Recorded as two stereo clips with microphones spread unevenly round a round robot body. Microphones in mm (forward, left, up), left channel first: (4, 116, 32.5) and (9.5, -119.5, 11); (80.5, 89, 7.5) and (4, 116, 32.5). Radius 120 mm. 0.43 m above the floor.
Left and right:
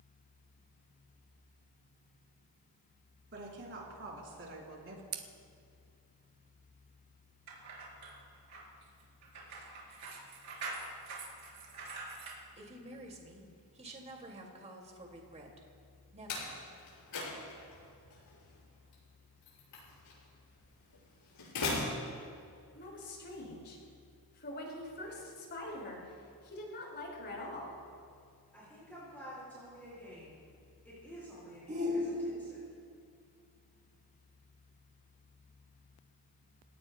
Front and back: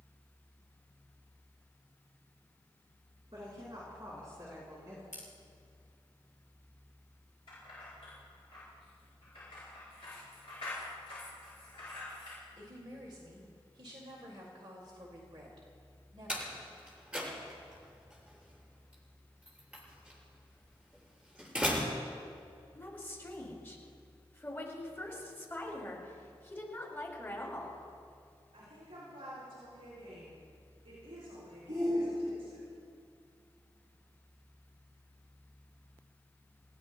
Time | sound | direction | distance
3.3 | a woman speaking | 135° right | 5 m
5.1 | scissors | 120° right | 1.1 m
7.5 | keys jangling | 80° right | 5 m
12.6 | a woman speaking | 145° right | 2.5 m
16.3 | a door slam | 85° left | 7 m
22.8 | a woman speaking | 45° left | 6 m
28.5 | a woman speaking | 175° left | 7 m
31.7 | a shout | 150° right | 3 m